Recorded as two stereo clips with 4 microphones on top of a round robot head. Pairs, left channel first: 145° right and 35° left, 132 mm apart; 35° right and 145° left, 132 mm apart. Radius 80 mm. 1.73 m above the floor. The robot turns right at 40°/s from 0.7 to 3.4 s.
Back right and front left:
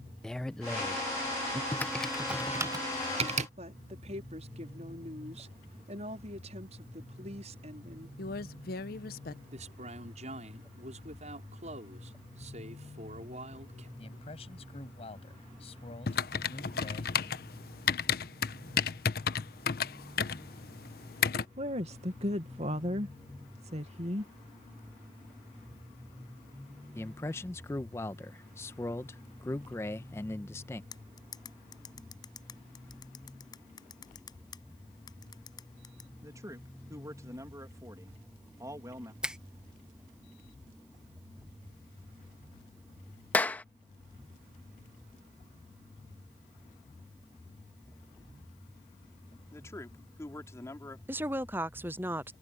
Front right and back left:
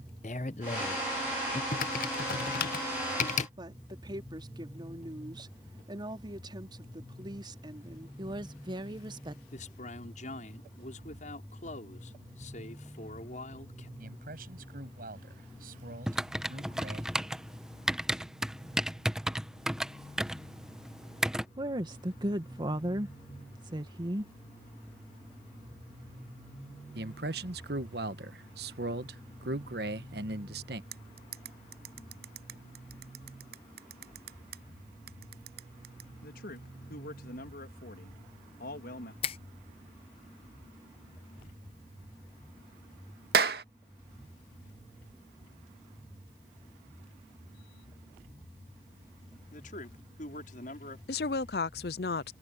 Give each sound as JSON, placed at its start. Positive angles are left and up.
{"t": 0.2, "sound": "a man speaking", "azimuth_deg": -60}
{"t": 1.7, "sound": "typing on a keyboard", "azimuth_deg": -70}
{"t": 3.6, "sound": "a woman speaking", "azimuth_deg": 85}
{"t": 8.2, "sound": "a woman speaking", "azimuth_deg": -155}
{"t": 9.5, "sound": "a man speaking", "azimuth_deg": 0}
{"t": 14.0, "sound": "a man speaking", "azimuth_deg": 170}
{"t": 16.1, "sound": "typing on a keyboard", "azimuth_deg": -130}
{"t": 21.6, "sound": "a woman speaking", "azimuth_deg": 85}
{"t": 26.9, "sound": "a man speaking", "azimuth_deg": 145}
{"t": 30.9, "sound": "cutlery clinking", "azimuth_deg": 155}
{"t": 36.2, "sound": "a man speaking", "azimuth_deg": -30}
{"t": 39.2, "sound": "a finger snap", "azimuth_deg": -45}
{"t": 43.3, "sound": "a clap", "azimuth_deg": 140}
{"t": 49.5, "sound": "a man speaking", "azimuth_deg": -70}
{"t": 51.1, "sound": "a woman speaking", "azimuth_deg": -35}